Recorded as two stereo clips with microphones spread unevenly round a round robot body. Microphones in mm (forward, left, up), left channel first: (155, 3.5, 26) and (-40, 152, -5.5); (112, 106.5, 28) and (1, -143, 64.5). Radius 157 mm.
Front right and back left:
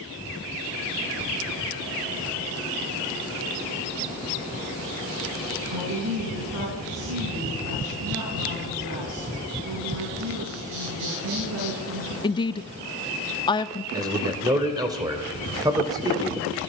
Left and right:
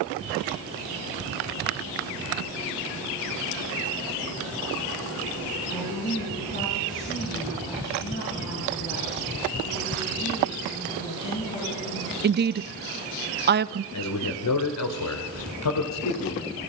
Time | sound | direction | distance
5.7 | a woman speaking | 125° left | 8.5 m
12.2 | a woman speaking | 105° right | 0.6 m
13.9 | a man speaking | 70° left | 2.5 m